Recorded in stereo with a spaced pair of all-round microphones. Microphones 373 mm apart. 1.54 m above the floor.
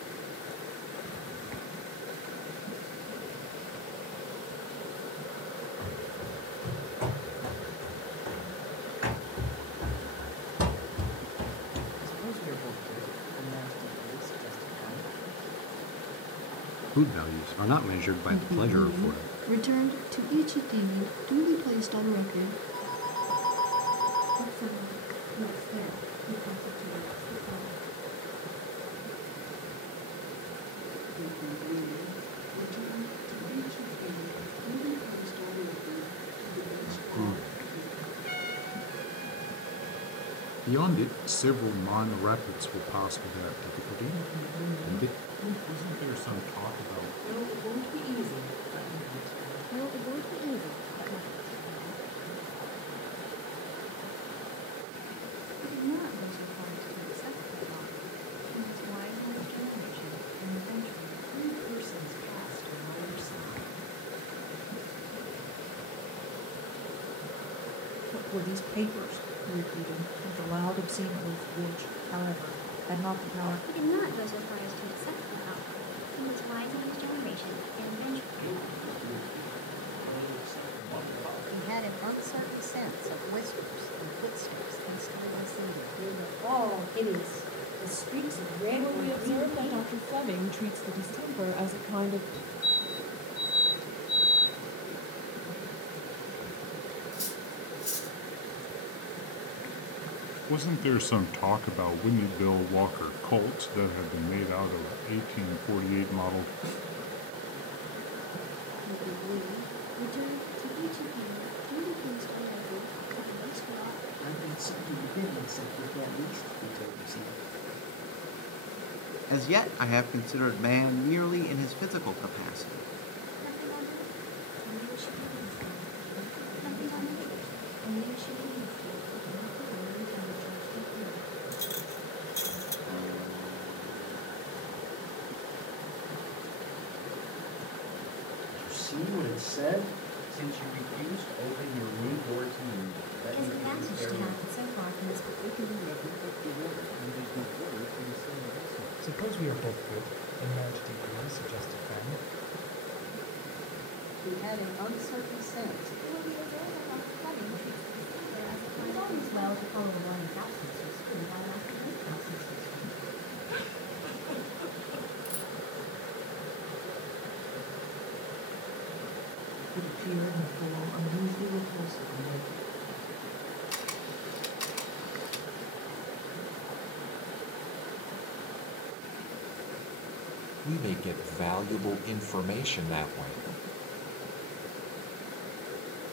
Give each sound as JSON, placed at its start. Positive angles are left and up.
{"t": 5.8, "sound": "running footsteps", "side_deg": -45, "distance_m": 7.5}
{"t": 12.1, "sound": "a man speaking", "side_deg": 10, "distance_m": 1.6}
{"t": 16.9, "sound": "a man speaking", "side_deg": 50, "distance_m": 0.7}
{"t": 18.3, "sound": "a woman speaking", "side_deg": -55, "distance_m": 0.9}
{"t": 22.7, "sound": "a phone ringing", "side_deg": -45, "distance_m": 1.1}
{"t": 24.4, "sound": "a woman speaking", "side_deg": -50, "distance_m": 9.0}
{"t": 31.1, "sound": "a woman speaking", "side_deg": -55, "distance_m": 3.5}
{"t": 36.9, "sound": "a man speaking", "side_deg": -65, "distance_m": 0.8}
{"t": 38.2, "sound": "a trumpet", "side_deg": 25, "distance_m": 1.9}
{"t": 40.7, "sound": "a man speaking", "side_deg": 45, "distance_m": 0.7}
{"t": 44.1, "sound": "a woman speaking", "side_deg": -40, "distance_m": 7.5}
{"t": 45.7, "sound": "a man speaking", "side_deg": -55, "distance_m": 1.0}
{"t": 47.2, "sound": "a woman speaking", "side_deg": -15, "distance_m": 4.5}
{"t": 49.7, "sound": "a woman speaking", "side_deg": 15, "distance_m": 0.8}
{"t": 55.6, "sound": "a woman speaking", "side_deg": -80, "distance_m": 1.3}
{"t": 61.3, "sound": "a woman speaking", "side_deg": -60, "distance_m": 6.0}
{"t": 68.1, "sound": "a woman speaking", "side_deg": -5, "distance_m": 2.0}
{"t": 73.7, "sound": "a woman speaking", "side_deg": 40, "distance_m": 1.6}
{"t": 78.3, "sound": "a man speaking", "side_deg": -85, "distance_m": 3.5}
{"t": 81.5, "sound": "a woman speaking", "side_deg": -65, "distance_m": 0.8}
{"t": 86.0, "sound": "a woman speaking", "side_deg": -15, "distance_m": 3.0}
{"t": 88.7, "sound": "a woman speaking", "side_deg": -15, "distance_m": 1.7}
{"t": 92.3, "sound": "a fire alarm", "side_deg": -35, "distance_m": 7.0}
{"t": 97.1, "sound": "cutlery clinking", "side_deg": -40, "distance_m": 6.5}
{"t": 100.5, "sound": "a man speaking", "side_deg": 65, "distance_m": 0.5}
{"t": 106.6, "sound": "a snare drum", "side_deg": -60, "distance_m": 4.5}
{"t": 108.8, "sound": "a woman speaking", "side_deg": -35, "distance_m": 3.0}
{"t": 114.2, "sound": "a man speaking", "side_deg": 25, "distance_m": 2.0}
{"t": 119.3, "sound": "a man speaking", "side_deg": 55, "distance_m": 0.7}
{"t": 123.4, "sound": "a woman speaking", "side_deg": -60, "distance_m": 3.5}
{"t": 126.6, "sound": "a woman speaking", "side_deg": -40, "distance_m": 8.5}
{"t": 131.5, "sound": "a clink", "side_deg": 10, "distance_m": 0.7}
{"t": 132.9, "sound": "a guitar", "side_deg": -40, "distance_m": 6.5}
{"t": 138.5, "sound": "a man speaking", "side_deg": -5, "distance_m": 4.0}
{"t": 140.3, "sound": "a man speaking", "side_deg": -30, "distance_m": 7.5}
{"t": 143.3, "sound": "a woman speaking", "side_deg": 35, "distance_m": 2.5}
{"t": 145.4, "sound": "a man speaking", "side_deg": -5, "distance_m": 0.8}
{"t": 149.0, "sound": "a man speaking", "side_deg": 20, "distance_m": 1.2}
{"t": 154.2, "sound": "a woman speaking", "side_deg": 10, "distance_m": 3.5}
{"t": 156.0, "sound": "a woman speaking", "side_deg": -90, "distance_m": 2.5}
{"t": 158.8, "sound": "a woman speaking", "side_deg": 50, "distance_m": 1.6}
{"t": 163.5, "sound": "a giggle", "side_deg": -65, "distance_m": 5.0}
{"t": 165.2, "sound": "a dropped coin", "side_deg": 15, "distance_m": 4.0}
{"t": 169.8, "sound": "a woman speaking", "side_deg": -55, "distance_m": 2.0}
{"t": 173.7, "sound": "a camera shutter", "side_deg": 50, "distance_m": 1.4}
{"t": 180.6, "sound": "a man speaking", "side_deg": 15, "distance_m": 1.0}